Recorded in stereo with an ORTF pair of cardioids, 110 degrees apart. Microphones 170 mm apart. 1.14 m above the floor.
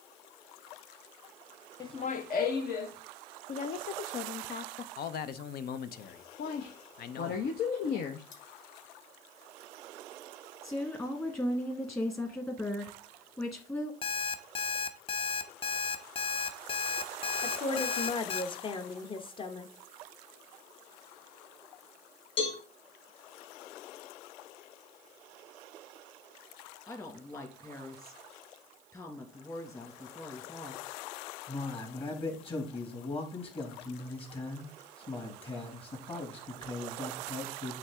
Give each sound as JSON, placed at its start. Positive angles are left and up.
{"t": 1.8, "sound": "laughter", "azimuth_deg": 20, "distance_m": 0.5}
{"t": 3.5, "sound": "a woman speaking", "azimuth_deg": 50, "distance_m": 0.6}
{"t": 5.0, "sound": "a man speaking", "azimuth_deg": 60, "distance_m": 0.7}
{"t": 6.4, "sound": "a woman speaking", "azimuth_deg": 65, "distance_m": 0.9}
{"t": 8.3, "sound": "cutlery clinking", "azimuth_deg": 45, "distance_m": 2.5}
{"t": 10.6, "sound": "a woman speaking", "azimuth_deg": 15, "distance_m": 1.6}
{"t": 14.0, "sound": "an alarm clock", "azimuth_deg": 30, "distance_m": 0.8}
{"t": 17.4, "sound": "a woman speaking", "azimuth_deg": 30, "distance_m": 1.0}
{"t": 22.4, "sound": "a cowbell", "azimuth_deg": 30, "distance_m": 2.0}
{"t": 26.9, "sound": "a woman speaking", "azimuth_deg": 20, "distance_m": 1.9}
{"t": 31.5, "sound": "a man speaking", "azimuth_deg": 35, "distance_m": 2.5}